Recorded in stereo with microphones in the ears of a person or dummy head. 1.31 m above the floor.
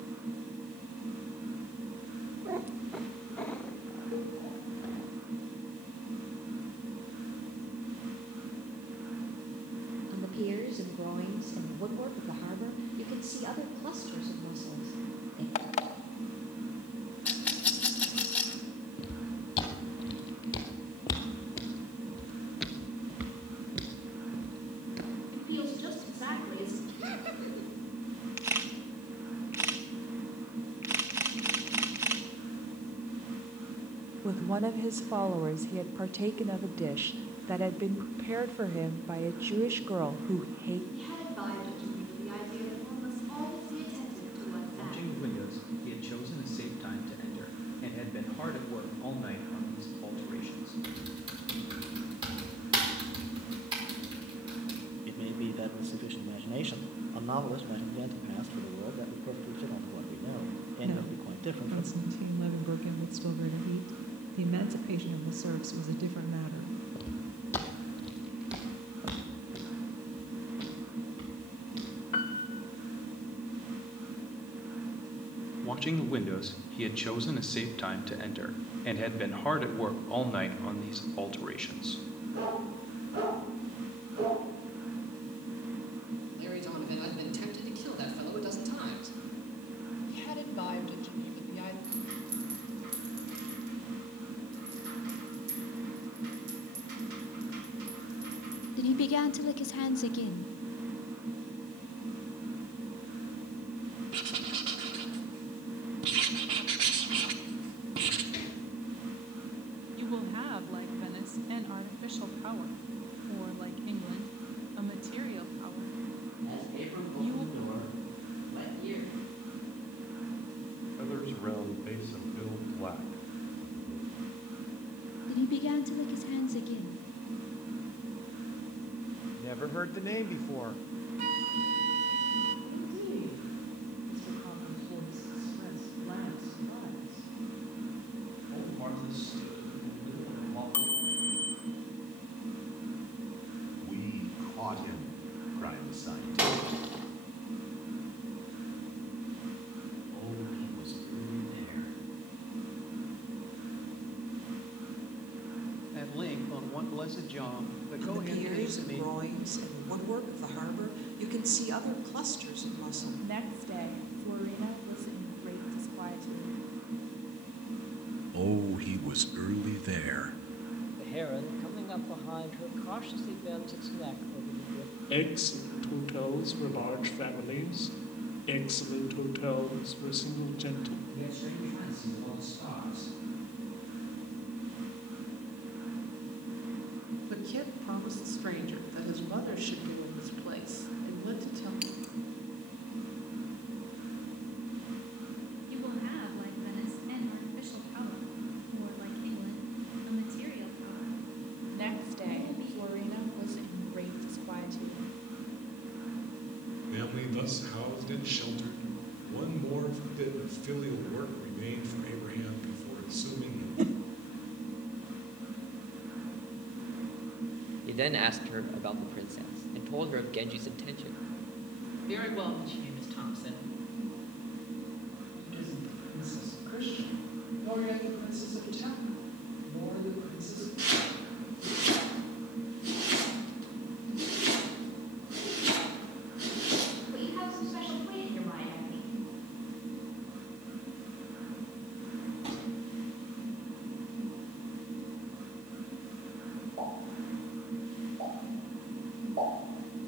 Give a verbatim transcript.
On the piers and groins and the woodwork of the harbor, you can see other clusters of mussels. With one of his followers, he had partaken of a dish that had been prepared for him by a Jewish girl who hated. He had advised her to read the idea that one must always be attentive to one's actions. Watching the windows, he had chosen a safe time to enter, and had been hard at work all night on these alterations. It may be that with sufficient imagination, a novelist might invent a past for the world that would perfectly fit onto what we know, and no. would be quite different from Constantine Levenbrücken with still greater heat. The emancipation of the serfs was a different matter. Watching the windows, he had chosen a safe time to enter, and had been hard at work all night on these alterations. Larry Donovan, I've been tempted to kill that fellow a dozen times. He had imbibed a Geneva the idea. He began to lick his hands again. You will have, like Venice, an artificial power, or like England, a material power. As Abram opened the door, wet ear. Feathers round basin filled black. Then he began to lick his hands again. Never heard the name before. Indeed. Mister Collins holds suspense, glance, eyes. Old Martha stood in the middle of the hall. We caught him, cried the scientist. Oh, he was really there. At length, on one blessed jom, the piers and groins and woodwork of the harbor, you can see other clusters of mussel. Next day, Florina listened in great disquietude. Oh, he was early there. The heron, coming up behind her, cautiously bends its neck over the drift. Excellent hotels were large families. Excellent hotels were single gentlemen. He had strange fancies about the stars. But Kit promised the stranger that his mother should be in this place, and went to tell him. You will have, like Venice, an artificial power, or like England, a material power. Next day, Florina was in great disquietude. Family thus housed and sheltered, one more bit of filial work remained for Abraham before assuming him. He then asked her about the princess, and told her of Genji's intention. Very well, Miss Thompson. Isn't the princess a Christian, nor yet the princess of town, nor the princess of town. But you have some special plan in your mind, I think.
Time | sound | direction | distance
2.5 | a cat meowing | 15° right (ahead or behind) | 0.5 m
4.1 | a cowbell | 85° right | 4.5 m
10.1 | a woman speaking | 35° right (ahead or behind) | 1.4 m
15.6 | an alarm clock | 40° left (ahead or behind) | 0.8 m
17.2 | a rattle | 10° left (ahead or behind) | 1.5 m
19.0 | footsteps | 35° left (ahead or behind) | 3 m
25.3 | a woman speaking | 15° right (ahead or behind) | 3 m
26.9 | laughter | 35° right (ahead or behind) | 3 m
28.4 | a camera shutter | 10° right (ahead or behind) | 0.9 m
34.2 | a woman speaking | 15° right (ahead or behind) | 0.6 m
40.9 | a woman speaking | 5° right (ahead or behind) | 4 m
44.8 | a man speaking | 10° left (ahead or behind) | 1.5 m
50.8 | typing on a keyboard | 25° right (ahead or behind) | 5.5 m
55.1 | a man speaking | 35° right (ahead or behind) | 1.2 m
60.8 | a woman speaking | 80° right | 0.9 m
67.0 | footsteps | 30° left (ahead or behind) | 1.9 m
72.1 | a piano | 25° left (ahead or behind) | 0.7 m
75.6 | a man speaking | 5° left (ahead or behind) | 1.2 m
82.3 | a dog barking | 60° right (ahead or behind) | 7 m
86.3 | a man speaking | 80° right | 4 m
90.1 | a woman speaking | 40° left (ahead or behind) | 2 m
91.8 | a rattle | 60° right (ahead or behind) | 5.5 m
98.8 | a woman speaking | 75° left (ahead or behind) | 0.7 m
104.1 | writing | 25° right (ahead or behind) | 0.9 m
108.3 | a gunshot | 40° left (ahead or behind) | 2.5 m
110.0 | a woman speaking | 30° right (ahead or behind) | 0.9 m
116.5 | a man speaking | 65° right (ahead or behind) | 4.5 m
121.0 | a man speaking | 10° left (ahead or behind) | 1.9 m
125.3 | a woman speaking | 60° left (ahead or behind) | 0.8 m
129.4 | a man speaking | 15° left (ahead or behind) | 0.7 m
131.2 | a flute | 40° right (ahead or behind) | 0.7 m
132.7 | a woman speaking | 50° right (ahead or behind) | 2 m
138.5 | a man speaking | 25° right (ahead or behind) | 6 m
140.7 | a chime | 10° left (ahead or behind) | 0.6 m
143.8 | a man speaking | 20° right (ahead or behind) | 2.5 m
146.4 | breaking glass | 10° right (ahead or behind) | 2.5 m
150.1 | a man speaking | 30° right (ahead or behind) | 3 m
155.9 | a man speaking | centre (ahead or behind) | 1.3 m
158.0 | a woman speaking | 65° right (ahead or behind) | 1.9 m
163.2 | a woman speaking | 50° right (ahead or behind) | 1.6 m
168.3 | a man speaking | 65° right (ahead or behind) | 0.8 m
171.0 | a man speaking | centre (ahead or behind) | 1.0 m
175.1 | a woman speaking | 30° left (ahead or behind) | 1.7 m
181.1 | a man speaking | 45° right (ahead or behind) | 7.5 m
187.3 | a woman speaking | 75° right (ahead or behind) | 2.5 m
191.8 | scissors | 5° right (ahead or behind) | 1.5 m
195.7 | a woman speaking | 45° right (ahead or behind) | 1.8 m
201.7 | a woman speaking | 50° right (ahead or behind) | 2.5 m
206.9 | a man speaking | 60° right (ahead or behind) | 3.5 m
213.8 | a whoosh | 35° right (ahead or behind) | 0.8 m
217.9 | a man speaking | 40° right (ahead or behind) | 1.3 m
222.1 | a woman speaking | centre (ahead or behind) | 5.5 m
225.3 | a woman speaking | 35° right (ahead or behind) | 7.5 m
230.8 | chopping | 50° right (ahead or behind) | 8 m
237.1 | a woman speaking | 10° right (ahead or behind) | 6 m
242.4 | a drawer | 30° right (ahead or behind) | 4 m
246.8 | a pop | 50° right (ahead or behind) | 9 m